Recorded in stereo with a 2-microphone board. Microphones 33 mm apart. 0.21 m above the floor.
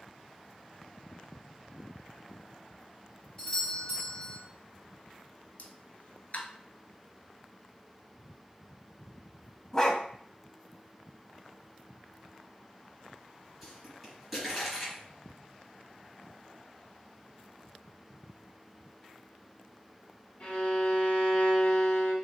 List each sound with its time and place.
3.4 s a doorbell: 20° left (ahead or behind), 1.5 m
5.6 s a pop: 50° left (ahead or behind), 0.6 m
9.7 s a dog barking: 20° left (ahead or behind), 0.5 m
13.6 s a pop: centre (ahead or behind), 2 m
20.4 s a violin: 40° left (ahead or behind), 0.9 m